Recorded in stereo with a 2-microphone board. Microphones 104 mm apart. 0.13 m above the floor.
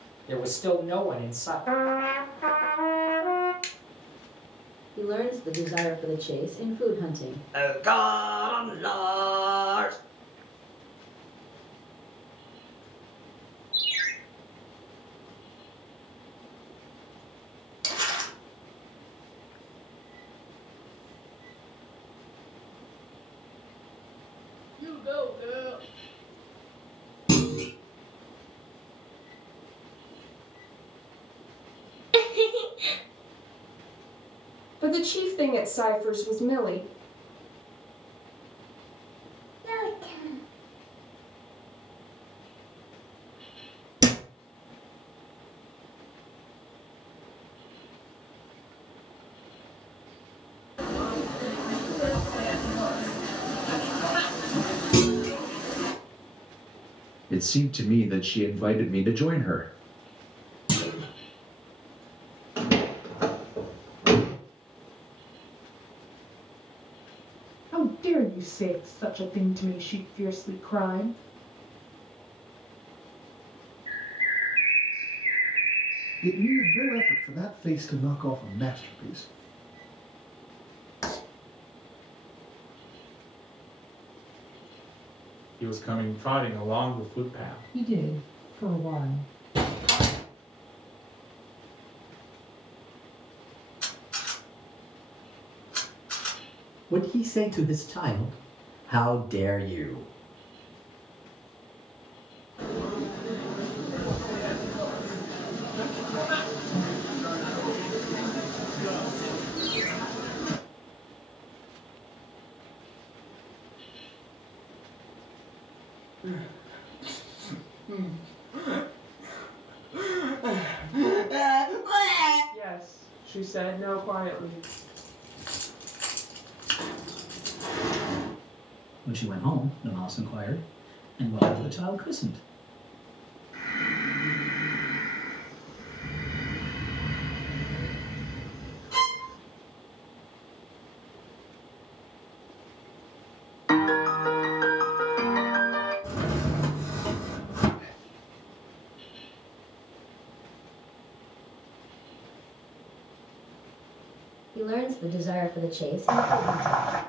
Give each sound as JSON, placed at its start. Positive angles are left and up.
{"t": 0.3, "sound": "a man speaking", "side_deg": 25, "distance_m": 1.4}
{"t": 1.7, "sound": "a trumpet", "side_deg": 20, "distance_m": 0.6}
{"t": 3.6, "sound": "a crack", "side_deg": 15, "distance_m": 0.9}
{"t": 5.0, "sound": "a woman speaking", "side_deg": -20, "distance_m": 1.5}
{"t": 7.5, "sound": "singing", "side_deg": -20, "distance_m": 0.7}
{"t": 13.7, "sound": "a ringtone", "side_deg": -30, "distance_m": 1.4}
{"t": 17.8, "sound": "crumpling", "side_deg": -45, "distance_m": 1.1}
{"t": 24.8, "sound": "a child speaking", "side_deg": -45, "distance_m": 1.2}
{"t": 27.3, "sound": "a clunk", "side_deg": 35, "distance_m": 1.5}
{"t": 32.1, "sound": "a giggle", "side_deg": -60, "distance_m": 0.6}
{"t": 34.8, "sound": "a woman speaking", "side_deg": 45, "distance_m": 1.8}
{"t": 39.6, "sound": "a child speaking", "side_deg": -20, "distance_m": 1.3}
{"t": 44.0, "sound": "a thud", "side_deg": -40, "distance_m": 0.7}
{"t": 50.8, "sound": "frying", "side_deg": 10, "distance_m": 0.7}
{"t": 54.9, "sound": "a clunk", "side_deg": 40, "distance_m": 1.5}
{"t": 57.3, "sound": "a man speaking", "side_deg": 10, "distance_m": 1.4}
{"t": 60.7, "sound": "a clunk", "side_deg": 45, "distance_m": 1.2}
{"t": 62.6, "sound": "a door slam", "side_deg": -25, "distance_m": 1.2}
{"t": 67.7, "sound": "a woman speaking", "side_deg": 25, "distance_m": 1.3}
{"t": 73.9, "sound": "a bird", "side_deg": -55, "distance_m": 1.4}
{"t": 76.2, "sound": "a man speaking", "side_deg": 15, "distance_m": 1.2}
{"t": 81.0, "sound": "writing", "side_deg": 30, "distance_m": 1.1}
{"t": 85.6, "sound": "a man speaking", "side_deg": 20, "distance_m": 1.7}
{"t": 87.7, "sound": "a woman speaking", "side_deg": 5, "distance_m": 1.1}
{"t": 89.5, "sound": "a door slam", "side_deg": -45, "distance_m": 1.3}
{"t": 93.8, "sound": "a camera shutter", "side_deg": 10, "distance_m": 1.7}
{"t": 96.9, "sound": "a man speaking", "side_deg": 25, "distance_m": 1.9}
{"t": 102.6, "sound": "frying", "side_deg": 20, "distance_m": 1.2}
{"t": 109.6, "sound": "a ringtone", "side_deg": 50, "distance_m": 1.3}
{"t": 116.2, "sound": "crying", "side_deg": -60, "distance_m": 0.9}
{"t": 122.5, "sound": "a woman speaking", "side_deg": 20, "distance_m": 1.7}
{"t": 124.6, "sound": "keys jangling", "side_deg": 20, "distance_m": 0.8}
{"t": 126.8, "sound": "a sliding door", "side_deg": 30, "distance_m": 1.1}
{"t": 129.1, "sound": "a man speaking", "side_deg": -5, "distance_m": 1.2}
{"t": 131.4, "sound": "a thud", "side_deg": 75, "distance_m": 0.8}
{"t": 133.5, "sound": "breathing", "side_deg": 40, "distance_m": 0.6}
{"t": 138.9, "sound": "a violin", "side_deg": 30, "distance_m": 1.8}
{"t": 143.7, "sound": "a piano", "side_deg": 35, "distance_m": 0.6}
{"t": 146.0, "sound": "a drawer", "side_deg": 20, "distance_m": 1.3}
{"t": 147.8, "sound": "whispering", "side_deg": 20, "distance_m": 1.3}
{"t": 154.6, "sound": "a woman speaking", "side_deg": -15, "distance_m": 1.1}
{"t": 156.1, "sound": "boiling", "side_deg": 10, "distance_m": 1.6}